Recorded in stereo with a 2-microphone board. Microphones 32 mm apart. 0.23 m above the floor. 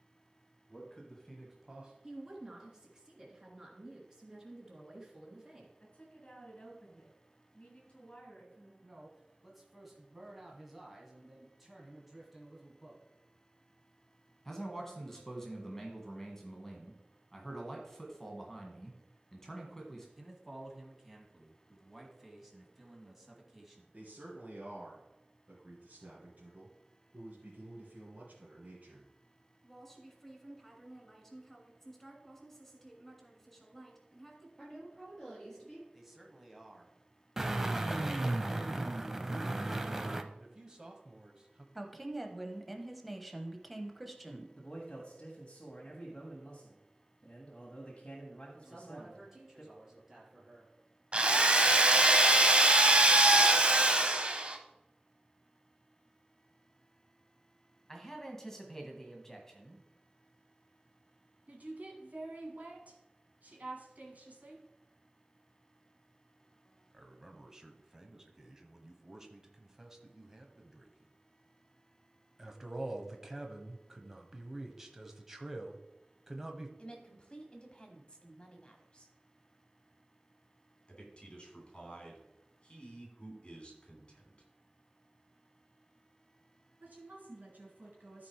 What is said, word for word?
What could the Phoenix possibly... He would not have succeeded had not Mewks met him in the doorway full in the face. I took it out and opened it, needing to wire it from the... No, let's first burn out his eyes and then turn him adrift in a little boat. As I watched them disposing of the mangled remains of Maling, I heard a light footfall behind me, and turning quickly... Inith followed him mechanically, with white face and a feeling of suffocation. They certainly are, agreed the snapping turtle, who was beginning to feel much better natured. Walls should be free from pattern and light and color, since dark walls necessitate much artificial light, and have the... Are no probabilities to be? They certainly are. A few sophomores... How King Edwin and his nation became Christian. The boy felt stiff and sore in every bone and muscle, and although the cannon and rifles were someone of her teachers always looked out for her. I have anticipated the objection. Did you get very wet? She asked anxiously. I remember a certain famous occasion when you forced me to confess that you had been drinking. After all, the cabin could not be reached, as the trail could not be... It meant complete independence in money matters. Epictetus replied, he who is content. But you mustn't let your foot go astray.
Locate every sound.
0.7 s a man speaking: 35° left (ahead or behind), 1.8 m; by 1.9 s 30° right (ahead or behind), 1.6 m
2.0 s a woman speaking: 20° right (ahead or behind), 3 m
5.8 s a woman speaking: 35° left (ahead or behind), 3.5 m
8.8 s a man speaking: 5° right (ahead or behind), 1.7 m
14.4 s a man speaking: 10° left (ahead or behind), 1.7 m
20.2 s a man speaking: 5° right (ahead or behind), 1.8 m
23.9 s a man speaking: 50° right (ahead or behind), 3 m
29.6 s a woman speaking: 5° left (ahead or behind), 2.5 m
34.6 s a woman speaking: 10° left (ahead or behind), 5.5 m
35.9 s a man speaking: 5° right (ahead or behind), 1.5 m
37.4 s a drill: 15° right (ahead or behind), 0.6 m
40.3 s a man speaking: 25° right (ahead or behind), 1.2 m
41.8 s a woman speaking: centre (ahead or behind), 1.0 m
44.6 s a man speaking: 30° left (ahead or behind), 1.5 m
48.6 s a man speaking: 15° right (ahead or behind), 4 m
51.1 s a drill: 35° right (ahead or behind), 1.0 m
57.9 s a man speaking: 15° left (ahead or behind), 1.7 m
61.5 s a woman speaking: 55° right (ahead or behind), 2 m
66.9 s a man speaking: 15° right (ahead or behind), 1.2 m
72.4 s a man speaking: 15° right (ahead or behind), 1.1 m
76.8 s a woman speaking: 35° left (ahead or behind), 1.5 m
80.9 s a man speaking: 30° left (ahead or behind), 2.5 m
86.8 s a woman speaking: 65° right (ahead or behind), 3.5 m